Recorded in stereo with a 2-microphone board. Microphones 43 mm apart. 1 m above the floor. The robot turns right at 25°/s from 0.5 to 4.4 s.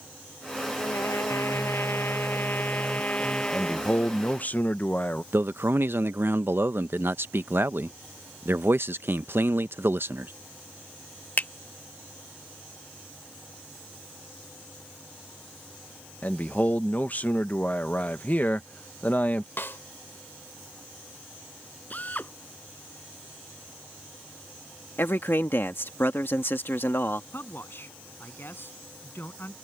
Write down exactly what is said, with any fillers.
And behold, no sooner do I... Though the cronies on the ground below them did not speak loudly, their voices came plainly to the listeners. And behold, no sooner do I arrive here than I am... Every crane danced, brothers and sisters and all. Pugwash, I guess. Don't un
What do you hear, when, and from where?
0.8 s a trumpet: 85° left; by 3.9 s 165° left
3.5 s a man speaking: 40° left (ahead or behind)
5.3 s a man speaking: 60° right (ahead or behind)
11.4 s a finger snap: 40° left (ahead or behind)
16.2 s a man speaking: 40° left (ahead or behind)
19.6 s a snare drum: 60° left (ahead or behind)
21.9 s a drill: 40° left (ahead or behind)
25.0 s a man speaking: 60° left (ahead or behind)
27.3 s a man speaking: 60° left (ahead or behind)